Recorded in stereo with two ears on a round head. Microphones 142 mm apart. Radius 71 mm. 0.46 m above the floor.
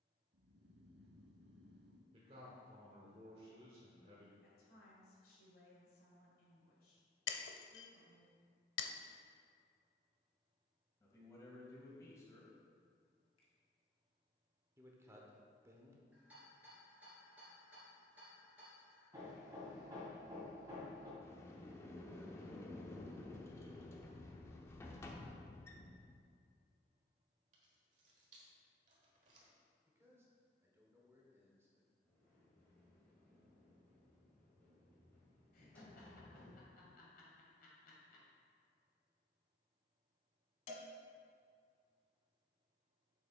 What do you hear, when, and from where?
0.3 s snoring: 80° right, 0.7 m
2.1 s a man speaking: 35° right (ahead or behind), 1.3 m
4.4 s a woman speaking: 65° left (ahead or behind), 2.5 m
7.3 s breaking glass: 80° left, 0.6 m
11.0 s a man speaking: 20° left (ahead or behind), 2 m
13.4 s a finger snap: 35° left (ahead or behind), 2 m
14.8 s a man speaking: 15° right (ahead or behind), 0.9 m
16.1 s a rattle: 10° right (ahead or behind), 2.5 m
19.1 s hammering: 20° right (ahead or behind), 2.5 m
21.2 s a sliding door: 15° left (ahead or behind), 0.7 m
27.5 s keys jangling: 50° right (ahead or behind), 1.3 m
29.9 s a man speaking: 15° right (ahead or behind), 1.5 m
32.0 s a sliding door: 10° left (ahead or behind), 2 m
35.5 s laughter: 60° left (ahead or behind), 2.5 m
40.7 s a cowbell: 45° left (ahead or behind), 1.0 m